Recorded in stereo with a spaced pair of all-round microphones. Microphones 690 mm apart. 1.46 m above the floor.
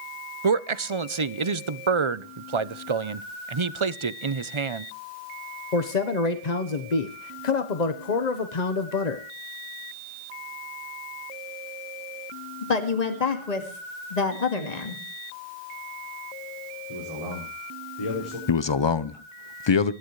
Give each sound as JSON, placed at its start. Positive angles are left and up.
{"t": 0.4, "sound": "a man speaking", "side_deg": -45, "distance_m": 0.7}
{"t": 5.7, "sound": "a man speaking", "side_deg": 75, "distance_m": 1.2}
{"t": 12.6, "sound": "a woman speaking", "side_deg": 70, "distance_m": 2.5}
{"t": 16.9, "sound": "a man speaking", "side_deg": 55, "distance_m": 5.5}
{"t": 18.5, "sound": "a man speaking", "side_deg": 40, "distance_m": 0.7}